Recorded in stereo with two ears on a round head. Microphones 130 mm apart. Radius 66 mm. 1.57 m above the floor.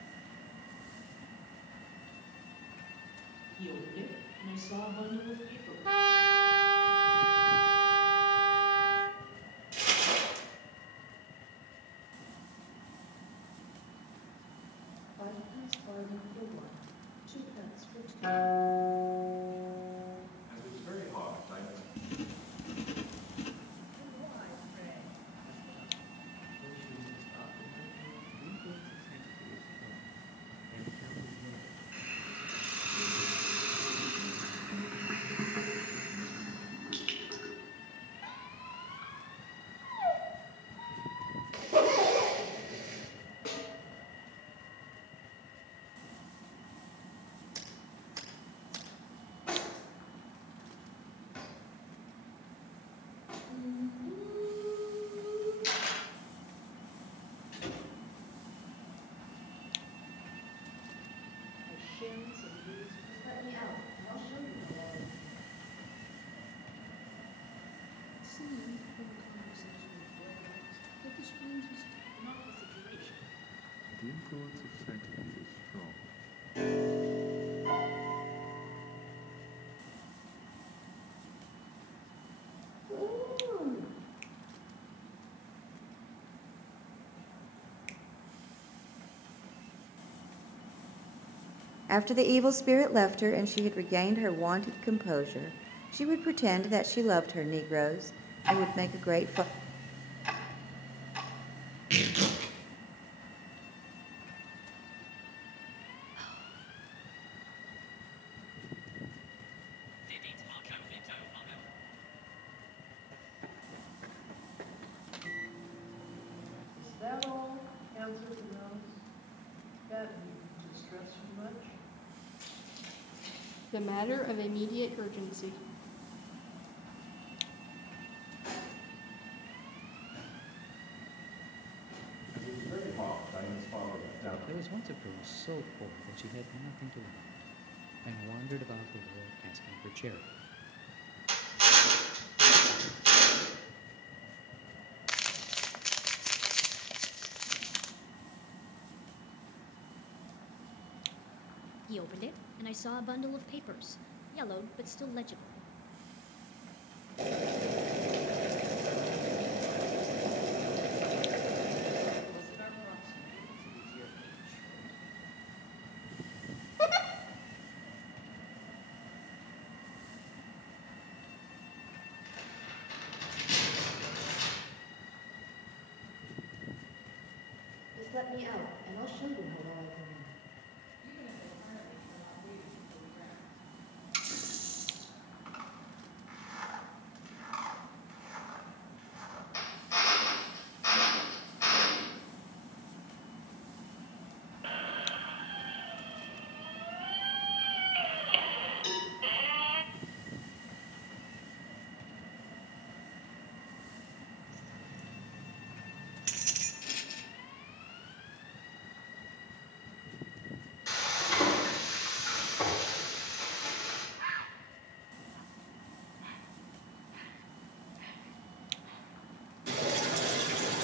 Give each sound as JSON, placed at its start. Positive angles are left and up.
{"t": 3.6, "sound": "a woman speaking", "side_deg": 40, "distance_m": 4.5}
{"t": 5.8, "sound": "a trumpet", "side_deg": -30, "distance_m": 0.6}
{"t": 9.7, "sound": "crumpling", "side_deg": -65, "distance_m": 4.0}
{"t": 15.2, "sound": "a woman speaking", "side_deg": 50, "distance_m": 8.5}
{"t": 18.2, "sound": "a guitar", "side_deg": 50, "distance_m": 6.5}
{"t": 20.5, "sound": "a man speaking", "side_deg": 30, "distance_m": 10.0}
{"t": 22.0, "sound": "writing", "side_deg": 45, "distance_m": 1.2}
{"t": 24.0, "sound": "a man speaking", "side_deg": -65, "distance_m": 4.0}
{"t": 26.6, "sound": "a man speaking", "side_deg": 55, "distance_m": 7.5}
{"t": 28.3, "sound": "a man speaking", "side_deg": -60, "distance_m": 1.7}
{"t": 31.9, "sound": "a hiss", "side_deg": -10, "distance_m": 2.5}
{"t": 38.2, "sound": "a squeak", "side_deg": 30, "distance_m": 2.5}
{"t": 41.5, "sound": "a zipper", "side_deg": -55, "distance_m": 2.5}
{"t": 43.5, "sound": "a snare drum", "side_deg": 75, "distance_m": 5.5}
{"t": 47.5, "sound": "scissors", "side_deg": -25, "distance_m": 5.5}
{"t": 49.5, "sound": "cutlery clinking", "side_deg": 10, "distance_m": 2.5}
{"t": 53.5, "sound": "singing", "side_deg": -35, "distance_m": 4.0}
{"t": 55.6, "sound": "a camera shutter", "side_deg": 65, "distance_m": 7.5}
{"t": 57.5, "sound": "a door slam", "side_deg": 65, "distance_m": 7.5}
{"t": 61.7, "sound": "a woman speaking", "side_deg": -10, "distance_m": 5.5}
{"t": 63.1, "sound": "a woman speaking", "side_deg": 75, "distance_m": 8.5}
{"t": 68.2, "sound": "a woman speaking", "side_deg": 65, "distance_m": 2.0}
{"t": 72.0, "sound": "a woman speaking", "side_deg": -90, "distance_m": 4.5}
{"t": 73.9, "sound": "a man speaking", "side_deg": 20, "distance_m": 1.2}
{"t": 76.5, "sound": "a piano", "side_deg": 50, "distance_m": 7.5}
{"t": 82.9, "sound": "a cat meowing", "side_deg": -10, "distance_m": 3.5}
{"t": 84.2, "sound": "a finger snap", "side_deg": -15, "distance_m": 0.5}
{"t": 87.9, "sound": "a finger snap", "side_deg": -75, "distance_m": 0.7}
{"t": 91.9, "sound": "a woman speaking", "side_deg": -20, "distance_m": 0.5}
{"t": 98.4, "sound": "ticking", "side_deg": -10, "distance_m": 5.0}
{"t": 101.9, "sound": "tearing paper", "side_deg": -45, "distance_m": 1.5}
{"t": 106.2, "sound": "whispering", "side_deg": -55, "distance_m": 0.6}
{"t": 110.1, "sound": "whispering", "side_deg": 50, "distance_m": 0.8}
{"t": 113.1, "sound": "running footsteps", "side_deg": -65, "distance_m": 3.5}
{"t": 115.1, "sound": "a microwave", "side_deg": -10, "distance_m": 0.7}
{"t": 116.8, "sound": "a woman speaking", "side_deg": -15, "distance_m": 4.5}
{"t": 122.4, "sound": "footsteps", "side_deg": 60, "distance_m": 4.5}
{"t": 123.7, "sound": "a woman speaking", "side_deg": 35, "distance_m": 1.1}
{"t": 128.4, "sound": "cutlery clinking", "side_deg": 55, "distance_m": 7.5}
{"t": 132.3, "sound": "a man speaking", "side_deg": 20, "distance_m": 9.5}
{"t": 134.5, "sound": "a man speaking", "side_deg": -45, "distance_m": 0.6}
{"t": 141.3, "sound": "a drill", "side_deg": -40, "distance_m": 1.5}
{"t": 145.1, "sound": "crumpling", "side_deg": 5, "distance_m": 0.7}
{"t": 151.9, "sound": "a woman speaking", "side_deg": 65, "distance_m": 0.5}
{"t": 157.2, "sound": "boiling", "side_deg": -55, "distance_m": 2.5}
{"t": 162.3, "sound": "a man speaking", "side_deg": 60, "distance_m": 3.0}
{"t": 166.8, "sound": "a giggle", "side_deg": 20, "distance_m": 1.0}
{"t": 172.2, "sound": "tearing paper", "side_deg": 60, "distance_m": 5.5}
{"t": 178.0, "sound": "a woman speaking", "side_deg": -55, "distance_m": 4.5}
{"t": 181.0, "sound": "a woman speaking", "side_deg": 75, "distance_m": 3.0}
{"t": 184.1, "sound": "a running tap", "side_deg": -35, "distance_m": 1.6}
{"t": 185.4, "sound": "a zipper", "side_deg": -10, "distance_m": 3.5}
{"t": 189.5, "sound": "a drill", "side_deg": 20, "distance_m": 3.5}
{"t": 194.6, "sound": "a squeak", "side_deg": -35, "distance_m": 0.7}
{"t": 198.8, "sound": "a cowbell", "side_deg": 70, "distance_m": 6.5}
{"t": 204.5, "sound": "keys jangling", "side_deg": -55, "distance_m": 1.0}
{"t": 206.8, "sound": "a rattle", "side_deg": 60, "distance_m": 0.8}
{"t": 210.9, "sound": "frying", "side_deg": 25, "distance_m": 8.0}
{"t": 214.2, "sound": "a bird", "side_deg": -70, "distance_m": 0.9}
{"t": 219.7, "sound": "dripping", "side_deg": -65, "distance_m": 4.5}